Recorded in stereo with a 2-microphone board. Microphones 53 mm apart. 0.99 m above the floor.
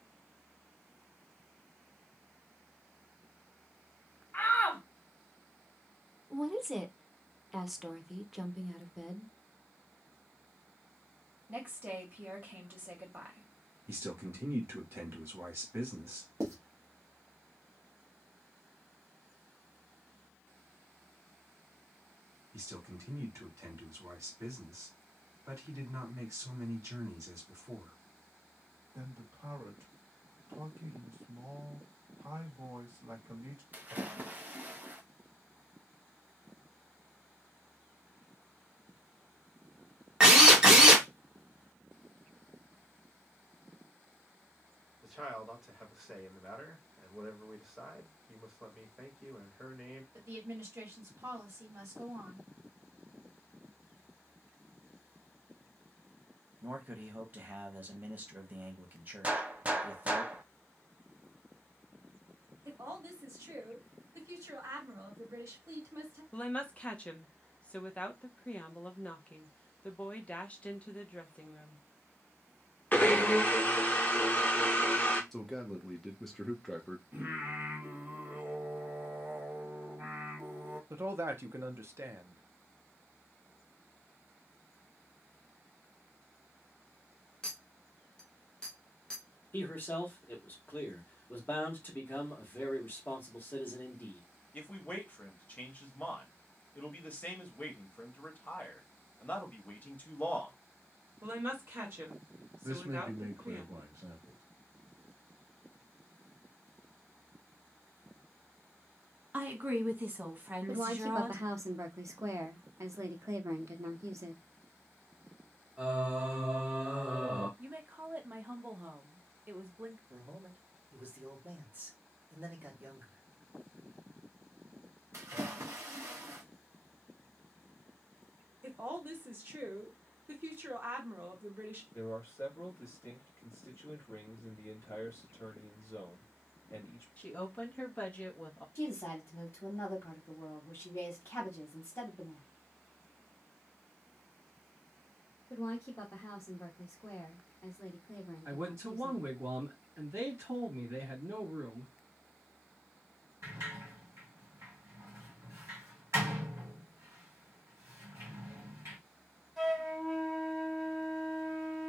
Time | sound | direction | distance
4.3 | a shout | 35° left (ahead or behind) | 0.6 m
6.3 | a woman speaking | 5° right (ahead or behind) | 0.5 m
11.5 | a woman speaking | 40° right (ahead or behind) | 1.2 m
13.9 | a man speaking | 55° right (ahead or behind) | 1.5 m
16.4 | writing | 70° right (ahead or behind) | 0.9 m
22.5 | a man speaking | 70° right (ahead or behind) | 1.6 m
28.9 | a man speaking | 65° right (ahead or behind) | 1.6 m
33.7 | a splash | 35° right (ahead or behind) | 0.6 m
40.2 | a drill | 20° right (ahead or behind) | 1.0 m
45.0 | a man speaking | 10° right (ahead or behind) | 1.1 m
50.1 | a woman speaking | 65° right (ahead or behind) | 1.7 m
56.6 | a man speaking | 35° right (ahead or behind) | 0.9 m
59.2 | a gunshot | 25° right (ahead or behind) | 0.5 m
62.6 | a woman speaking | 75° right (ahead or behind) | 1.6 m
66.3 | a woman speaking | 25° left (ahead or behind) | 0.6 m
72.9 | a blender | 35° left (ahead or behind) | 0.6 m
75.3 | a man speaking | centre (ahead or behind) | 0.6 m
77.1 | singing | 35° right (ahead or behind) | 1.1 m
80.9 | a man speaking | 55° right (ahead or behind) | 0.5 m
87.4 | a clink | 15° left (ahead or behind) | 0.6 m
89.5 | a man speaking | 35° left (ahead or behind) | 1.1 m
94.5 | a man speaking | 30° left (ahead or behind) | 0.9 m
101.2 | a woman speaking | 50° right (ahead or behind) | 1.4 m
102.6 | a man speaking | 80° right | 1.3 m
109.3 | a woman speaking | 30° right (ahead or behind) | 0.9 m
110.7 | a woman speaking | 70° right (ahead or behind) | 0.7 m
115.8 | singing | 25° right (ahead or behind) | 0.9 m
117.6 | a woman speaking | 35° right (ahead or behind) | 0.6 m
120.1 | a man speaking | 35° right (ahead or behind) | 1.3 m
125.1 | a splash | 65° right (ahead or behind) | 0.9 m
128.6 | a woman speaking | 40° right (ahead or behind) | 0.8 m
131.9 | a man speaking | 75° left (ahead or behind) | 1.0 m
137.2 | a woman speaking | 25° left (ahead or behind) | 0.8 m
138.8 | a woman speaking | 55° left (ahead or behind) | 1.1 m
145.5 | a woman speaking | 50° left (ahead or behind) | 0.9 m
148.4 | a man speaking | 65° right (ahead or behind) | 1.7 m
153.4 | a sliding door | 65° right (ahead or behind) | 1.8 m
159.6 | a flute | 5° right (ahead or behind) | 1.2 m